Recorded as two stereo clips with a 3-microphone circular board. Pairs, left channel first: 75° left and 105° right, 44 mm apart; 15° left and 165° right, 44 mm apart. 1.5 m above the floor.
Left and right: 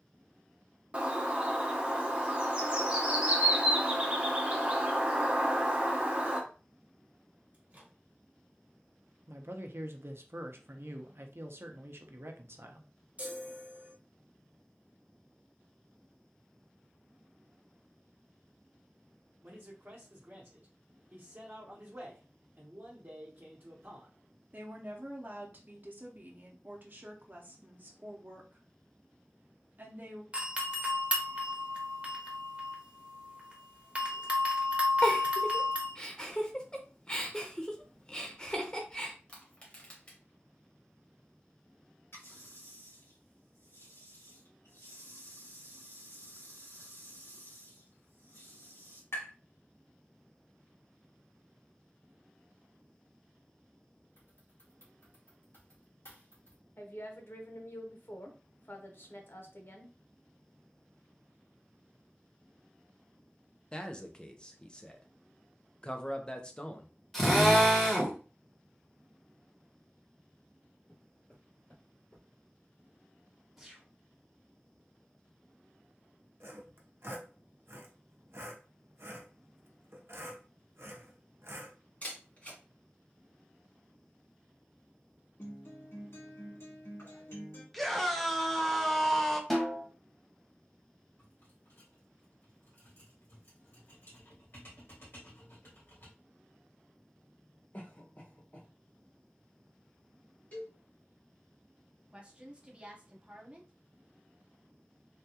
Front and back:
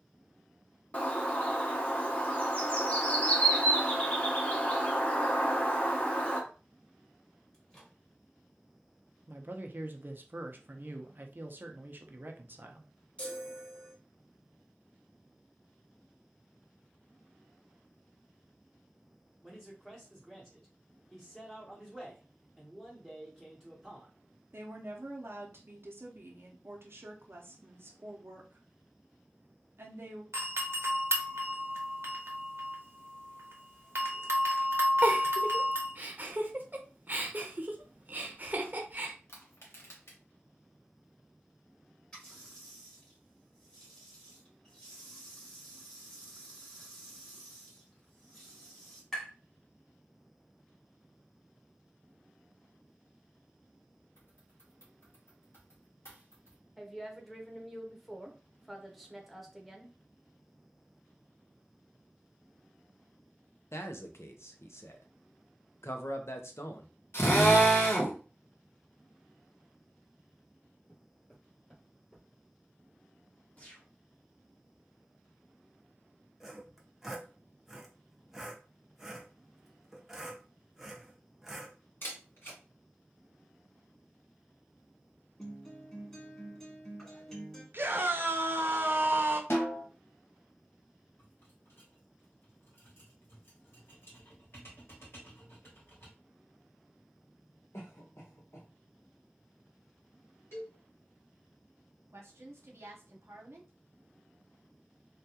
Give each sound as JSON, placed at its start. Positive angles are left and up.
{"t": 0.9, "sound": "a bird", "azimuth_deg": -45, "distance_m": 0.8}
{"t": 7.5, "sound": "a microwave", "azimuth_deg": -55, "distance_m": 1.2}
{"t": 9.3, "sound": "a man speaking", "azimuth_deg": -125, "distance_m": 0.5}
{"t": 13.2, "sound": "a chime", "azimuth_deg": -50, "distance_m": 0.9}
{"t": 19.4, "sound": "a man speaking", "azimuth_deg": -60, "distance_m": 0.9}
{"t": 24.5, "sound": "a woman speaking", "azimuth_deg": -145, "distance_m": 0.7}
{"t": 30.3, "sound": "a doorbell", "azimuth_deg": -165, "distance_m": 0.8}
{"t": 35.0, "sound": "a giggle", "azimuth_deg": 145, "distance_m": 0.6}
{"t": 39.3, "sound": "crushing", "azimuth_deg": 15, "distance_m": 1.3}
{"t": 42.1, "sound": "a running tap", "azimuth_deg": 80, "distance_m": 1.6}
{"t": 49.1, "sound": "tapping", "azimuth_deg": 95, "distance_m": 1.5}
{"t": 54.2, "sound": "typing on a keyboard", "azimuth_deg": 45, "distance_m": 1.6}
{"t": 56.8, "sound": "a woman speaking", "azimuth_deg": 105, "distance_m": 0.8}
{"t": 63.7, "sound": "a man speaking", "azimuth_deg": 5, "distance_m": 0.6}
{"t": 67.1, "sound": "a drill", "azimuth_deg": -10, "distance_m": 1.0}
{"t": 70.9, "sound": "footsteps", "azimuth_deg": 20, "distance_m": 2.0}
{"t": 73.6, "sound": "a gunshot", "azimuth_deg": -30, "distance_m": 1.3}
{"t": 76.4, "sound": "sawing", "azimuth_deg": -85, "distance_m": 0.7}
{"t": 82.0, "sound": "a camera shutter", "azimuth_deg": 25, "distance_m": 1.7}
{"t": 85.4, "sound": "a guitar", "azimuth_deg": 90, "distance_m": 1.8}
{"t": 87.7, "sound": "a scream", "azimuth_deg": 160, "distance_m": 0.7}
{"t": 89.5, "sound": "a snare drum", "azimuth_deg": -15, "distance_m": 1.1}
{"t": 91.2, "sound": "a rattle", "azimuth_deg": 40, "distance_m": 2.0}
{"t": 97.7, "sound": "a cough", "azimuth_deg": 20, "distance_m": 1.2}
{"t": 100.5, "sound": "a cowbell", "azimuth_deg": 25, "distance_m": 1.7}
{"t": 102.1, "sound": "a woman speaking", "azimuth_deg": -170, "distance_m": 0.9}